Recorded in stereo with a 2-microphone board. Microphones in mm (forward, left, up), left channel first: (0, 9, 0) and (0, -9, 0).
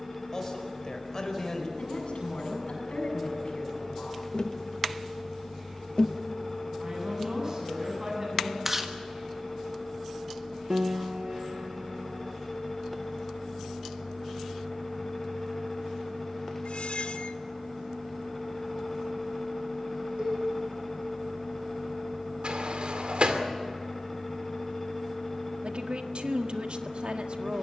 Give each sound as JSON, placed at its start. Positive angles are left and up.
{"t": 0.3, "sound": "a man speaking", "side_deg": 25, "distance_m": 5.0}
{"t": 1.8, "sound": "a woman speaking", "side_deg": 60, "distance_m": 7.5}
{"t": 4.3, "sound": "tapping", "side_deg": 45, "distance_m": 1.2}
{"t": 6.8, "sound": "a woman speaking", "side_deg": -25, "distance_m": 8.0}
{"t": 8.7, "sound": "chewing", "side_deg": -20, "distance_m": 1.6}
{"t": 10.7, "sound": "a piano", "side_deg": -45, "distance_m": 0.7}
{"t": 16.6, "sound": "a squeak", "side_deg": 80, "distance_m": 0.9}
{"t": 20.2, "sound": "a cowbell", "side_deg": -55, "distance_m": 9.0}
{"t": 22.4, "sound": "a sliding door", "side_deg": -60, "distance_m": 2.0}
{"t": 25.6, "sound": "a woman speaking", "side_deg": -70, "distance_m": 1.7}